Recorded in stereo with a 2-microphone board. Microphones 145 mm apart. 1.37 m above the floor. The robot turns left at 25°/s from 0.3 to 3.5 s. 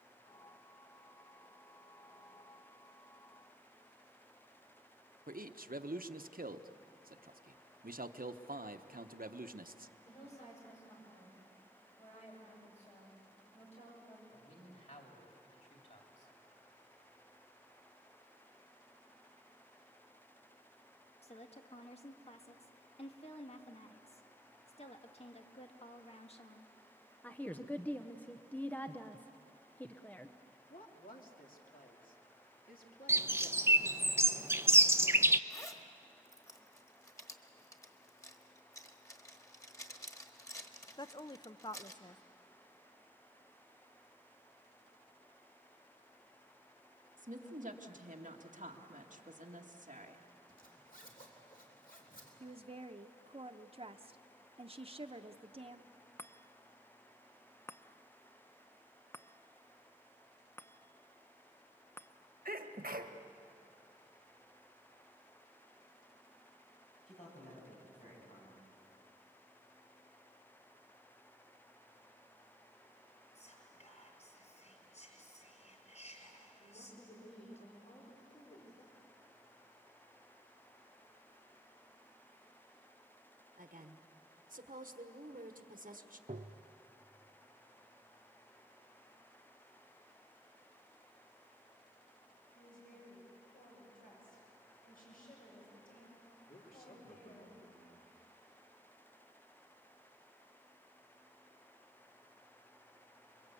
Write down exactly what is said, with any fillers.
For each revolutionist killed, said Trotsky, we shall kill five counter-revolutionists. The hillsides are nothing, where I am concerned. No telephone. The wind howled in the treetops. Scylla took honors in classics and Phil in mathematics. Stella obtained a good all-round showing. I hears a good deal, Missy. Deed I does, he declared. What was this place? This place. That's only from thoughtlessness. Smith's injunction to him not to talk much was unnecessary. He was very poorly dressed, and she shivered as the damp He thought the medicine was very fine. Sometimes the things you see in the shadows. Again, suppose the ruler to possess ch-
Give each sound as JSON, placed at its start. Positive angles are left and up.
{"t": 5.3, "sound": "a man speaking", "side_deg": -85, "distance_m": 0.9}
{"t": 10.0, "sound": "a woman speaking", "side_deg": 50, "distance_m": 7.5}
{"t": 14.3, "sound": "a man speaking", "side_deg": 55, "distance_m": 3.5}
{"t": 21.2, "sound": "a woman speaking", "side_deg": 45, "distance_m": 1.7}
{"t": 27.2, "sound": "a woman speaking", "side_deg": 10, "distance_m": 0.8}
{"t": 30.7, "sound": "a woman speaking", "side_deg": 75, "distance_m": 2.5}
{"t": 33.1, "sound": "a bird", "side_deg": -15, "distance_m": 0.6}
{"t": 35.5, "sound": "a zipper", "side_deg": 20, "distance_m": 1.4}
{"t": 41.0, "sound": "a woman speaking", "side_deg": 30, "distance_m": 0.7}
{"t": 47.2, "sound": "a woman speaking", "side_deg": -60, "distance_m": 2.0}
{"t": 50.5, "sound": "a zipper", "side_deg": 80, "distance_m": 3.0}
{"t": 52.4, "sound": "a woman speaking", "side_deg": -45, "distance_m": 0.7}
{"t": 56.2, "sound": "a chime", "side_deg": 15, "distance_m": 0.6}
{"t": 62.5, "sound": "a sneeze", "side_deg": -85, "distance_m": 1.4}
{"t": 67.1, "sound": "a man speaking", "side_deg": 65, "distance_m": 8.0}
{"t": 73.3, "sound": "whispering", "side_deg": 50, "distance_m": 5.5}
{"t": 76.6, "sound": "a woman speaking", "side_deg": 60, "distance_m": 4.0}
{"t": 83.6, "sound": "a woman speaking", "side_deg": -75, "distance_m": 1.3}
{"t": 86.3, "sound": "tapping", "side_deg": -60, "distance_m": 0.9}
{"t": 92.5, "sound": "a woman speaking", "side_deg": 75, "distance_m": 7.5}
{"t": 96.5, "sound": "a man speaking", "side_deg": 85, "distance_m": 3.0}